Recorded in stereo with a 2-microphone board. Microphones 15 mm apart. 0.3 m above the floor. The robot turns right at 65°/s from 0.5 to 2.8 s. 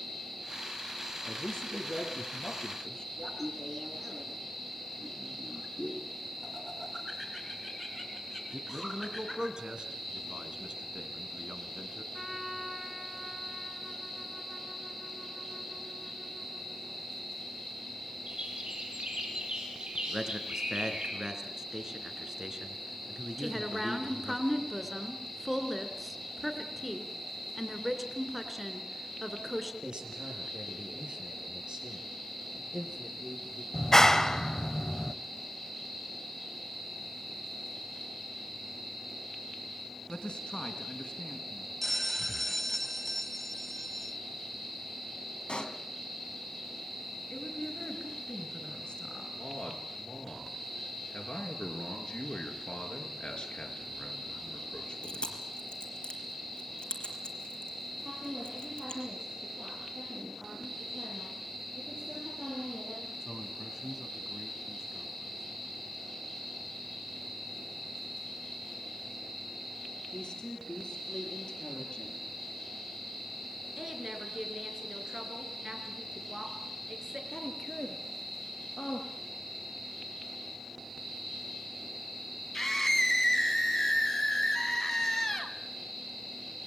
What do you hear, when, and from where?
1.2 s a man speaking: 35° left, 4.5 m; by 3.1 s 135° left, 4.5 m
3.2 s laughter: 5° left (ahead or behind), 3.5 m
8.5 s a man speaking: 55° right (ahead or behind), 2.5 m
12.1 s a trumpet: 5° right (ahead or behind), 2.5 m
18.3 s a bird: 60° right (ahead or behind), 7.5 m
20.1 s a man speaking: 50° right (ahead or behind), 3.5 m
23.4 s a woman speaking: 10° right (ahead or behind), 4 m
29.8 s a man speaking: 75° right (ahead or behind), 7.5 m
33.7 s a clap: 30° left (ahead or behind), 1.0 m
40.1 s a man speaking: 65° left (ahead or behind), 3.5 m
41.8 s a bell: 10° left (ahead or behind), 0.7 m
45.5 s a pop: 65° left (ahead or behind), 2.5 m
47.3 s a woman speaking: 70° left (ahead or behind), 4.5 m
49.4 s a man speaking: 60° left (ahead or behind), 5 m
55.0 s chewing: 70° left (ahead or behind), 4 m
58.0 s a woman speaking: 60° right (ahead or behind), 8.5 m
63.2 s a man speaking: 15° right (ahead or behind), 2.5 m
70.1 s a woman speaking: 65° left (ahead or behind), 6 m
73.8 s a woman speaking: 30° right (ahead or behind), 5.5 m
77.3 s a woman speaking: 50° left (ahead or behind), 4.5 m
82.5 s a scream: 20° left (ahead or behind), 3 m